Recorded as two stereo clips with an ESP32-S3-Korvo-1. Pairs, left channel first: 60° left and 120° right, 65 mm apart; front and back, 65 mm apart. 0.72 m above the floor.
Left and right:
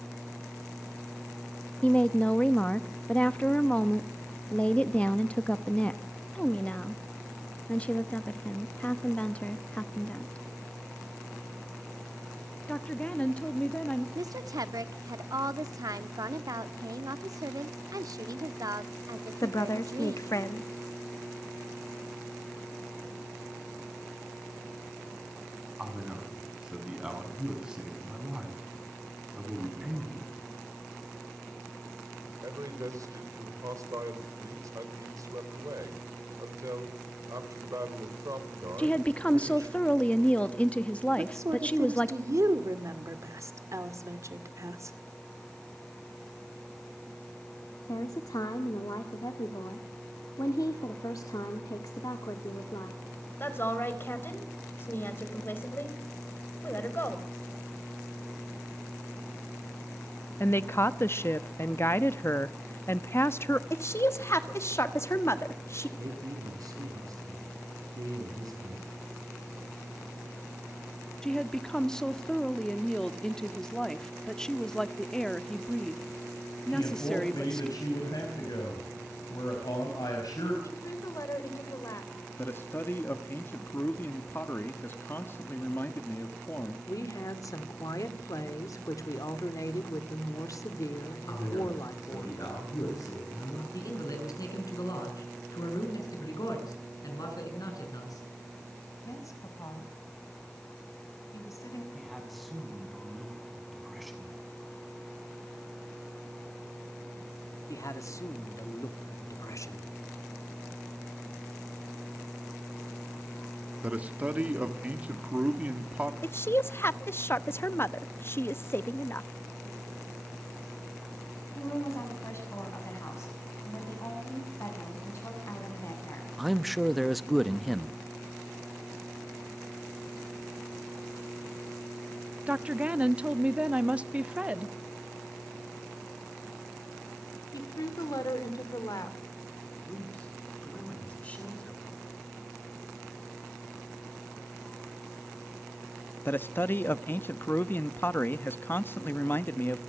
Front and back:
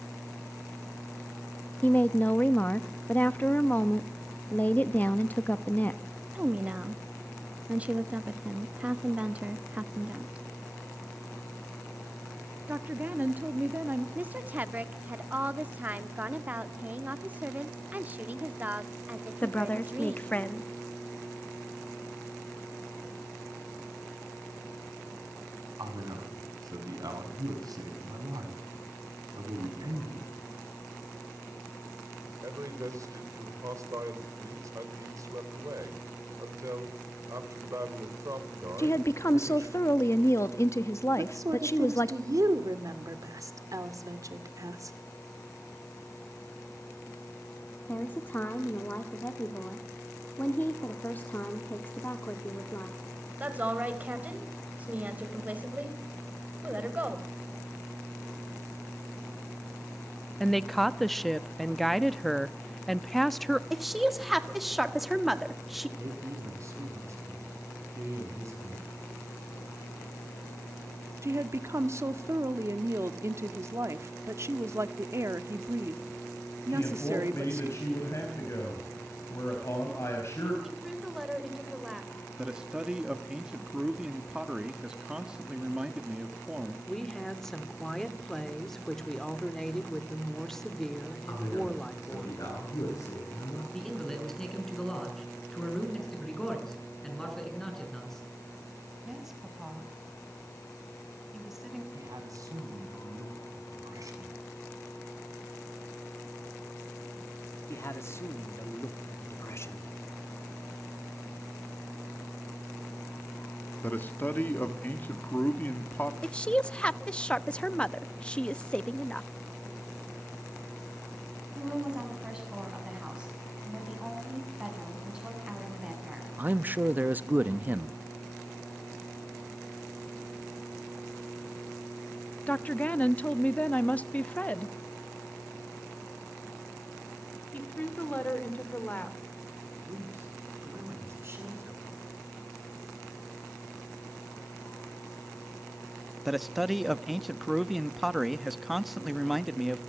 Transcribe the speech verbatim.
He made no remark, but after a moment laid it down and took up the next. "Tell me now." And she looked up at him, half in banter, half in doubt. Doctor Gannon told me then I'm... Mister Tebrick had all this time gone about carrying off his servants and shooting his dogs as if the brothers made friends. Amina, said the owl, you have saved my life. I will repay you. Every visitor who passed by the trees had to be swept away, until, after the battle with Kropotkin... She had become so thoroughly annealed into his life that she was like... What do you remember best? Alice ventured to ask. There is a time in the life of every boy when he, for the first time, takes the backward view of life. That's all right, Captain, Smee answered complacently. We let her go. And they caught the ship and guided her and passed her. If she is half as sharp as her mother, she... She had become so thoroughly annealed into his life that she was like the air he breathed. Necessary, but... That she would have to go, whereupon I assured... He threw the letter into her lap. That a study of ancient Peruvian pottery has constantly reminded me of form. We had some quiet plays, which we alternated with the more severe and warlike ones. The invalid was taken to the lodge, to her room next to Grigori's and Marfa Ignatievna's. Yes, Papa. He was sitting... We had soon a little impression. He had assumed a look of depression. That a study of ancient Peruvian pop... If she is half as sharp as her mother, she is saving enough. The room was on the first floor of the house, near the only bedroom which looked out of the backyard. I'm sure there is good in him. Doctor Gannon told me then I must be Fred. He threw the letter into her lap. That a study of ancient Peruvian pottery has constantly reminded me of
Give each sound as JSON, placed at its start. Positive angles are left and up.
{"t": 1.8, "sound": "a woman speaking", "azimuth_deg": 15, "distance_m": 0.8}
{"t": 6.3, "sound": "a woman speaking", "azimuth_deg": 120, "distance_m": 0.7}
{"t": 12.7, "sound": "a woman speaking", "azimuth_deg": 125, "distance_m": 0.9}
{"t": 14.2, "sound": "a woman speaking", "azimuth_deg": -120, "distance_m": 1.2}
{"t": 19.4, "sound": "a woman speaking", "azimuth_deg": 60, "distance_m": 0.8}
{"t": 25.8, "sound": "a man speaking", "azimuth_deg": 165, "distance_m": 5.5}
{"t": 32.4, "sound": "a man speaking", "azimuth_deg": -150, "distance_m": 3.5}
{"t": 38.8, "sound": "a woman speaking", "azimuth_deg": 0, "distance_m": 1.0}
{"t": 41.2, "sound": "a woman speaking", "azimuth_deg": -155, "distance_m": 2.0}
{"t": 47.9, "sound": "a woman speaking", "azimuth_deg": 55, "distance_m": 1.5}
{"t": 53.4, "sound": "a woman speaking", "azimuth_deg": 115, "distance_m": 3.5}
{"t": 60.4, "sound": "a woman speaking", "azimuth_deg": 85, "distance_m": 0.8}
{"t": 63.7, "sound": "a woman speaking", "azimuth_deg": 90, "distance_m": 1.6}
{"t": 66.0, "sound": "a man speaking", "azimuth_deg": -140, "distance_m": 7.0}
{"t": 71.2, "sound": "a woman speaking", "azimuth_deg": 140, "distance_m": 1.2}
{"t": 76.7, "sound": "a man speaking", "azimuth_deg": 45, "distance_m": 4.0}
{"t": 80.6, "sound": "a woman speaking", "azimuth_deg": 95, "distance_m": 3.0}
{"t": 82.4, "sound": "a man speaking", "azimuth_deg": 105, "distance_m": 1.3}
{"t": 86.9, "sound": "a woman speaking", "azimuth_deg": 80, "distance_m": 2.5}
{"t": 91.3, "sound": "a man speaking", "azimuth_deg": 35, "distance_m": 9.5}
{"t": 93.7, "sound": "a man speaking", "azimuth_deg": 80, "distance_m": 7.5}
{"t": 99.0, "sound": "a woman speaking", "azimuth_deg": 95, "distance_m": 4.5}
{"t": 101.9, "sound": "a man speaking", "azimuth_deg": 150, "distance_m": 6.0}
{"t": 107.7, "sound": "a man speaking", "azimuth_deg": 35, "distance_m": 1.7}
{"t": 113.8, "sound": "a man speaking", "azimuth_deg": -55, "distance_m": 1.4}
{"t": 116.2, "sound": "a woman speaking", "azimuth_deg": 60, "distance_m": 0.6}
{"t": 121.5, "sound": "a woman speaking", "azimuth_deg": 105, "distance_m": 7.5}
{"t": 126.4, "sound": "a man speaking", "azimuth_deg": 155, "distance_m": 0.7}
{"t": 132.5, "sound": "a woman speaking", "azimuth_deg": -60, "distance_m": 0.9}
{"t": 137.5, "sound": "a woman speaking", "azimuth_deg": 60, "distance_m": 3.0}
{"t": 139.8, "sound": "a man speaking", "azimuth_deg": 130, "distance_m": 8.0}
{"t": 146.2, "sound": "a man speaking", "azimuth_deg": 90, "distance_m": 0.6}